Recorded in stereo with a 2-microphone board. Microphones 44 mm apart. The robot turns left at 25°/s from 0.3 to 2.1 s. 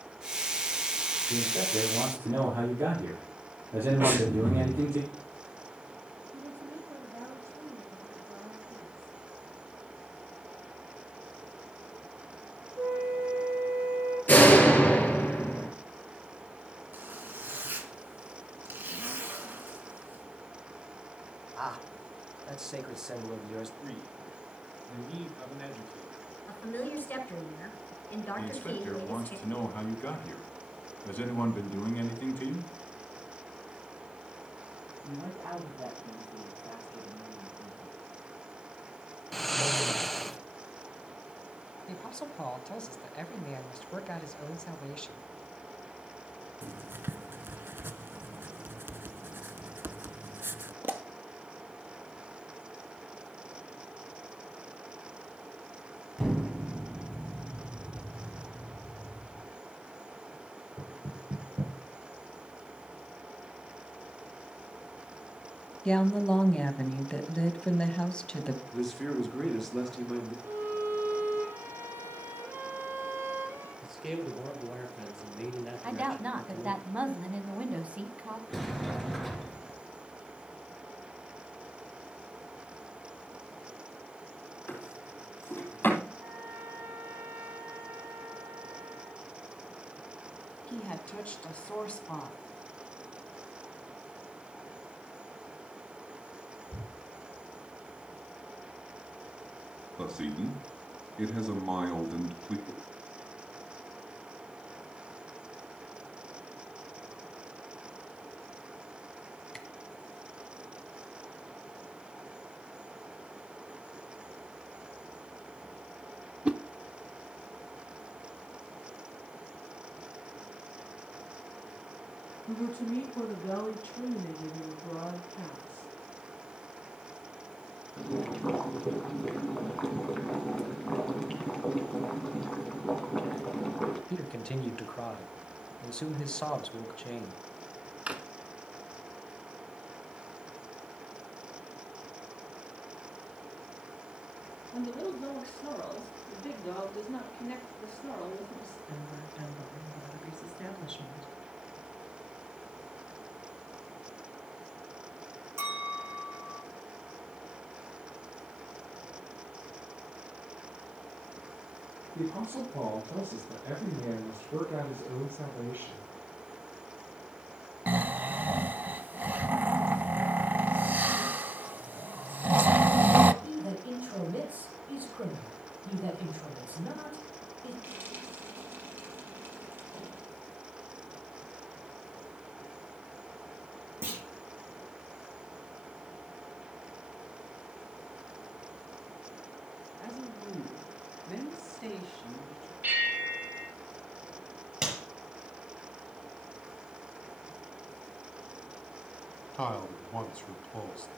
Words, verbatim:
The inspector wants to know how you got here. Has anyone been doing anything to you? Ah, that sacred symbol of yours. Read. In need of an educator. A familiar scepter there. And Doctor The inspector Fee wants to know how you got here. Has anyone been doing anything to you? You went out of that thing faster than anyone. The Apostle Paul tells us that every man must work out his own salvation. Down the long avenue that led from the house to the... His fear was greatest lest he might... Escaped the barbed wire fence and made in that direction. I doubt not that that muslin in the window seat caught... He had touched a sore spot. Eden. It has a mild and quick. We were to meet where the valley terminated in a broad pass. Peter continued to cry, and soon his sobs woke Jane. When the little dog snarls, the big dog does not connect the snarl with his Ember, Ember, and Bobby's establishment. The Apostle Paul tells us that every man must work out his own salvation. He that intromits is criminal. He that intromits not is... As a rule, men's station. Child at once repulsed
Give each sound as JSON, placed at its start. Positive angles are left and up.
{"t": 1.3, "sound": "a man speaking", "side_deg": -50, "distance_m": 6.5}
{"t": 4.0, "sound": "breathing", "side_deg": -55, "distance_m": 5.5}
{"t": 6.3, "sound": "a woman speaking", "side_deg": -80, "distance_m": 9.5}
{"t": 12.8, "sound": "a flute", "side_deg": -60, "distance_m": 5.0}
{"t": 14.3, "sound": "a door slam", "side_deg": 45, "distance_m": 3.0}
{"t": 16.9, "sound": "a zipper", "side_deg": -55, "distance_m": 2.5}
{"t": 21.6, "sound": "a man speaking", "side_deg": -15, "distance_m": 1.5}
{"t": 23.8, "sound": "a man speaking", "side_deg": -15, "distance_m": 1.6}
{"t": 26.5, "sound": "a woman speaking", "side_deg": 50, "distance_m": 3.0}
{"t": 28.4, "sound": "a man speaking", "side_deg": 45, "distance_m": 2.0}
{"t": 35.0, "sound": "a man speaking", "side_deg": -55, "distance_m": 7.0}
{"t": 39.3, "sound": "snoring", "side_deg": 5, "distance_m": 0.6}
{"t": 41.9, "sound": "a man speaking", "side_deg": 20, "distance_m": 1.0}
{"t": 46.6, "sound": "writing", "side_deg": -65, "distance_m": 0.5}
{"t": 50.8, "sound": "a pop", "side_deg": -60, "distance_m": 1.1}
{"t": 56.2, "sound": "an explosion", "side_deg": 5, "distance_m": 1.5}
{"t": 60.8, "sound": "knocking", "side_deg": -80, "distance_m": 7.0}
{"t": 65.8, "sound": "a woman speaking", "side_deg": 20, "distance_m": 1.1}
{"t": 68.7, "sound": "a man speaking", "side_deg": 5, "distance_m": 4.0}
{"t": 70.4, "sound": "a violin", "side_deg": -75, "distance_m": 8.0}
{"t": 73.8, "sound": "a man speaking", "side_deg": -5, "distance_m": 3.5}
{"t": 75.8, "sound": "a woman speaking", "side_deg": -35, "distance_m": 1.2}
{"t": 78.5, "sound": "a sliding door", "side_deg": 5, "distance_m": 2.5}
{"t": 84.7, "sound": "a drawer", "side_deg": 60, "distance_m": 3.0}
{"t": 86.2, "sound": "a trumpet", "side_deg": -80, "distance_m": 2.0}
{"t": 90.7, "sound": "a woman speaking", "side_deg": 30, "distance_m": 1.7}
{"t": 96.7, "sound": "a thud", "side_deg": -85, "distance_m": 7.5}
{"t": 100.0, "sound": "a man speaking", "side_deg": -20, "distance_m": 1.3}
{"t": 102.7, "sound": "a whoosh", "side_deg": 70, "distance_m": 2.0}
{"t": 109.5, "sound": "a camera shutter", "side_deg": 10, "distance_m": 1.7}
{"t": 116.5, "sound": "a whoosh", "side_deg": -30, "distance_m": 0.5}
{"t": 122.5, "sound": "a woman speaking", "side_deg": 45, "distance_m": 2.5}
{"t": 128.0, "sound": "boiling", "side_deg": 10, "distance_m": 2.0}
{"t": 134.1, "sound": "a man speaking", "side_deg": 20, "distance_m": 1.0}
{"t": 138.1, "sound": "a drawer", "side_deg": -30, "distance_m": 1.0}
{"t": 144.7, "sound": "a woman speaking", "side_deg": 35, "distance_m": 4.5}
{"t": 148.9, "sound": "a woman speaking", "side_deg": -20, "distance_m": 3.0}
{"t": 155.6, "sound": "a clink", "side_deg": -70, "distance_m": 8.5}
{"t": 162.2, "sound": "a man speaking", "side_deg": -55, "distance_m": 6.0}
{"t": 167.9, "sound": "snoring", "side_deg": -50, "distance_m": 0.5}
{"t": 173.4, "sound": "a man speaking", "side_deg": -40, "distance_m": 6.5}
{"t": 177.8, "sound": "frying", "side_deg": -55, "distance_m": 5.0}
{"t": 184.0, "sound": "a clunk", "side_deg": -55, "distance_m": 4.0}
{"t": 190.0, "sound": "a woman speaking", "side_deg": -5, "distance_m": 1.4}
{"t": 192.8, "sound": "a bell", "side_deg": -50, "distance_m": 6.0}
{"t": 194.8, "sound": "a clap", "side_deg": -15, "distance_m": 4.5}
{"t": 199.5, "sound": "a man speaking", "side_deg": 30, "distance_m": 1.4}